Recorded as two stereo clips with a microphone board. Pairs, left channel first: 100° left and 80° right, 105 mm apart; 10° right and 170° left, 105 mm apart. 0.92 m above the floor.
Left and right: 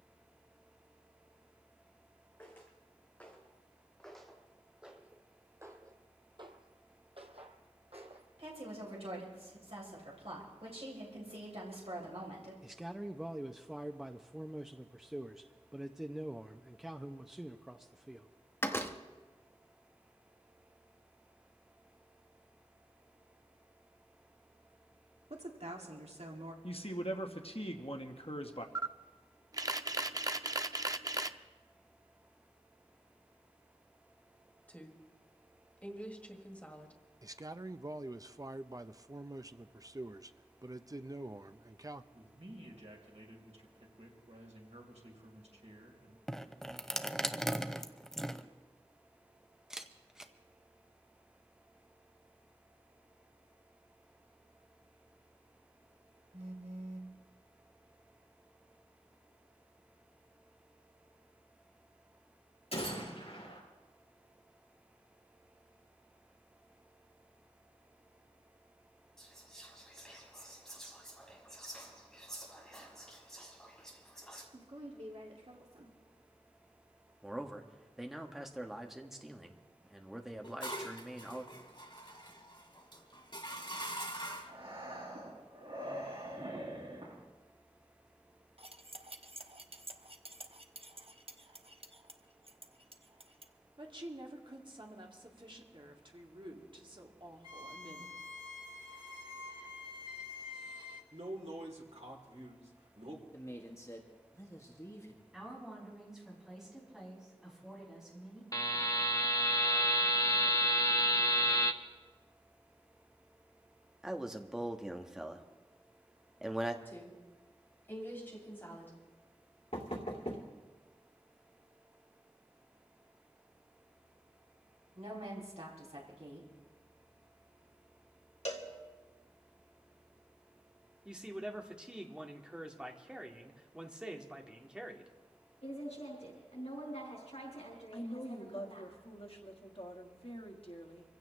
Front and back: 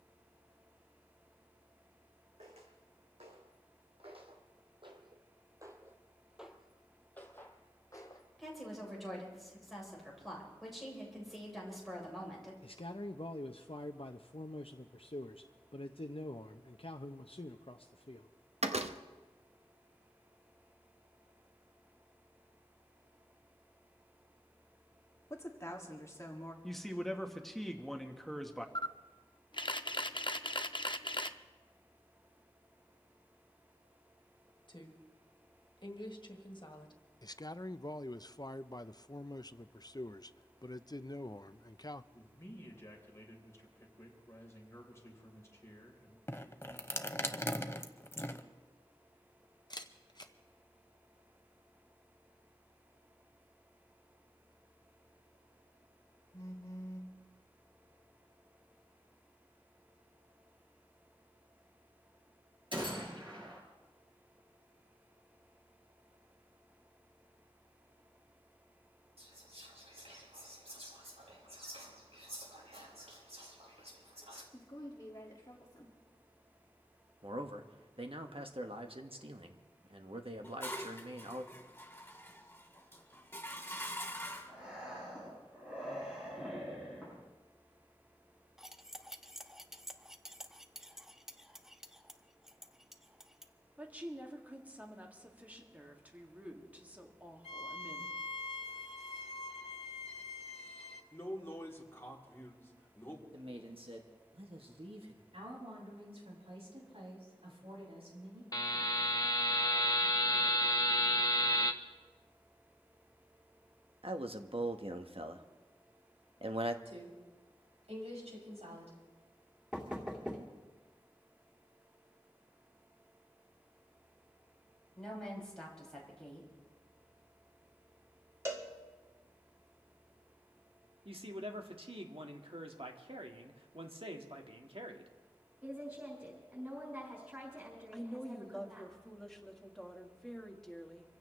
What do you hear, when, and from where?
2.4 s footsteps: 175° left, 3.5 m; by 8.3 s 65° right, 2.5 m
8.4 s a woman speaking: 100° right, 3.5 m
12.6 s a man speaking: 5° left, 0.6 m
18.6 s a door slam: 170° left, 0.8 m
25.3 s a woman speaking: 75° right, 2.0 m
26.6 s a man speaking: 75° left, 1.0 m
28.8 s a camera shutter: 30° right, 0.6 m
34.7 s a woman speaking: 25° left, 1.7 m
37.2 s a man speaking: 45° right, 0.5 m
42.1 s a man speaking: 75° right, 3.5 m
46.3 s dripping: 20° left, 0.8 m
49.7 s a camera shutter: 5° left, 0.9 m
56.3 s a phone buzzing: 70° right, 2.0 m
62.7 s a gunshot: 130° left, 4.5 m
69.2 s whispering: 175° right, 5.5 m
74.5 s a woman speaking: 65° right, 2.0 m
77.2 s a man speaking: 165° right, 1.4 m
80.4 s dishes clattering: 60° left, 1.9 m
84.5 s breathing: 110° right, 10 m
88.6 s cutlery clinking: 105° right, 0.8 m
93.8 s a woman speaking: 115° right, 2.0 m
97.4 s a violin: 30° right, 1.7 m
101.1 s a man speaking: 80° right, 3 m
103.3 s a man speaking: 160° left, 1.6 m
105.3 s a woman speaking: 165° right, 6 m
108.5 s a buzzer: 40° left, 0.9 m
114.0 s a man speaking: 165° right, 1.2 m
116.8 s a woman speaking: 170° left, 6.5 m
119.7 s knocking: 90° left, 2.5 m
125.0 s a woman speaking: 95° right, 6 m
128.4 s a cowbell: 105° left, 1.8 m
131.1 s a man speaking: 160° right, 1.6 m
135.6 s a woman speaking: 95° left, 4.5 m
137.9 s a woman speaking: 75° left, 1.7 m